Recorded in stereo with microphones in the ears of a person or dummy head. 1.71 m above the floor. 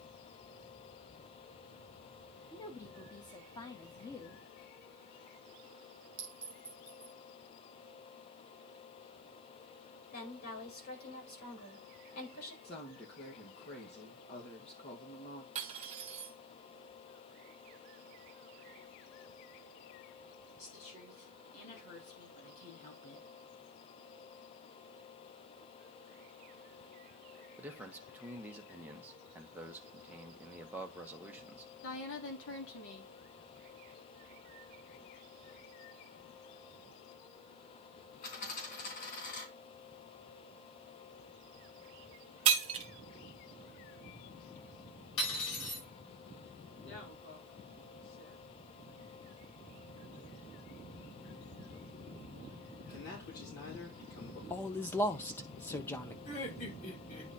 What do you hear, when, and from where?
2.5 s a woman speaking: 20° left (ahead or behind), 1.4 m
6.2 s a clink: 15° right (ahead or behind), 1.1 m
10.1 s a woman speaking: 60° left (ahead or behind), 5.5 m
12.6 s a woman speaking: 40° left (ahead or behind), 2 m
15.6 s cutlery clinking: 30° right (ahead or behind), 1.4 m
20.6 s a woman speaking: 50° left (ahead or behind), 4.5 m
27.6 s a man speaking: 5° right (ahead or behind), 1.2 m
31.8 s a woman speaking: 70° left (ahead or behind), 2.5 m
38.2 s a dropped coin: 50° left (ahead or behind), 3 m
42.5 s breaking glass: 35° right (ahead or behind), 1.1 m
45.2 s cutlery clinking: 70° left (ahead or behind), 6 m
46.8 s a woman speaking: 60° left (ahead or behind), 6 m
52.8 s a man speaking: 60° left (ahead or behind), 4 m
54.5 s a man speaking: 20° left (ahead or behind), 1.1 m
56.2 s laughter: 60° left (ahead or behind), 6.5 m